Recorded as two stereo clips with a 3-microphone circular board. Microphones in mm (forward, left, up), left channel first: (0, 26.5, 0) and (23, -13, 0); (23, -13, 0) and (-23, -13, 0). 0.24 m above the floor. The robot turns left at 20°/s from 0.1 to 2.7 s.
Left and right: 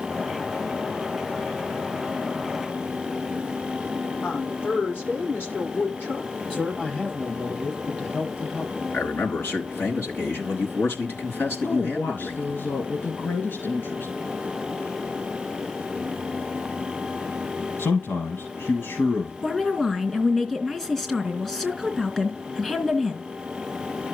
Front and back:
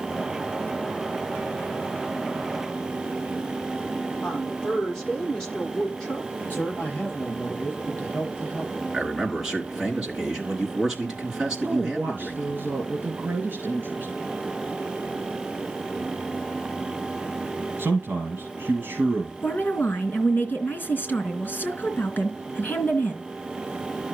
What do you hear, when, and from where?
4.2 s a woman speaking: 75° left, 8.5 m
6.5 s a man speaking: 60° left, 9 m
8.9 s a man speaking: 105° left, 4 m
11.6 s a woman speaking: 150° left, 3.5 m
17.8 s a man speaking: 140° left, 3.5 m
19.4 s a woman speaking: 40° left, 3.5 m